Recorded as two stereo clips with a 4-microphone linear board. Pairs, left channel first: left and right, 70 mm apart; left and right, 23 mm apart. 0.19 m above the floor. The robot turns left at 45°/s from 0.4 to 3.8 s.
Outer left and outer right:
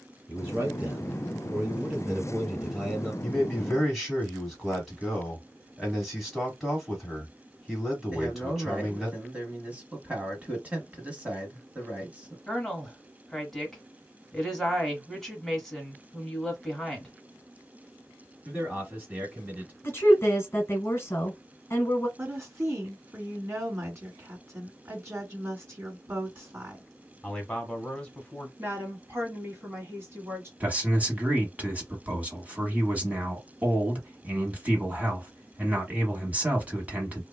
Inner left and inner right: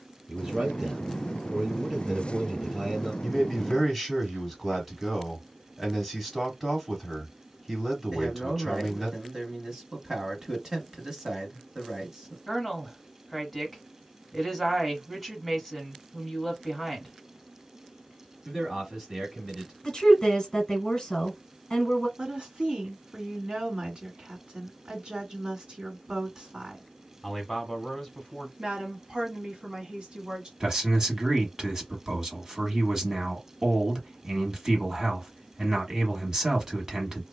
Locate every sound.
0.3 s a man speaking: 20° right (ahead or behind), 1.3 m; by 3.1 s 10° left (ahead or behind), 1.3 m
3.2 s a man speaking: 10° left (ahead or behind), 1.7 m; by 9.1 s centre (ahead or behind), 1.7 m
8.1 s a man speaking: 20° right (ahead or behind), 1.0 m
12.5 s a woman speaking: 5° left (ahead or behind), 1.2 m
18.4 s a man speaking: 20° right (ahead or behind), 1.3 m
19.8 s a woman speaking: 35° left (ahead or behind), 1.2 m
22.2 s a woman speaking: 35° right (ahead or behind), 1.7 m
27.2 s a man speaking: 15° left (ahead or behind), 1.1 m
28.6 s a woman speaking: 35° right (ahead or behind), 1.3 m
30.6 s a man speaking: 20° right (ahead or behind), 1.2 m